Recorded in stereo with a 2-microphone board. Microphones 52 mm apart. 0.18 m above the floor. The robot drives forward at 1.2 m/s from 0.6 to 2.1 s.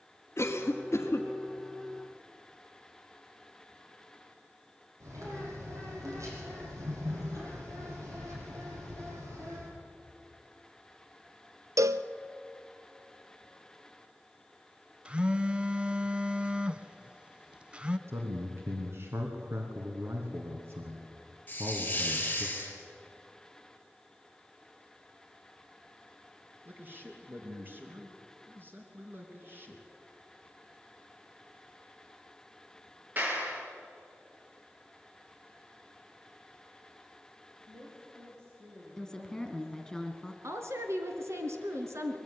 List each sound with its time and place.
0.4 s a cough: 50° left (ahead or behind), 1.8 m
5.0 s a bird: 80° right, 6 m
11.8 s a cowbell: 85° right, 0.6 m
15.1 s a phone buzzing: 20° right (ahead or behind), 0.7 m
18.1 s a man speaking: 50° right (ahead or behind), 2 m
21.5 s a hiss: 30° left (ahead or behind), 5 m
26.6 s a man speaking: 40° right (ahead or behind), 3.5 m
33.2 s a clap: 35° right (ahead or behind), 4 m
37.7 s a woman speaking: 60° right (ahead or behind), 7.5 m
39.0 s a woman speaking: 10° left (ahead or behind), 2 m
40.4 s a woman speaking: 60° right (ahead or behind), 2 m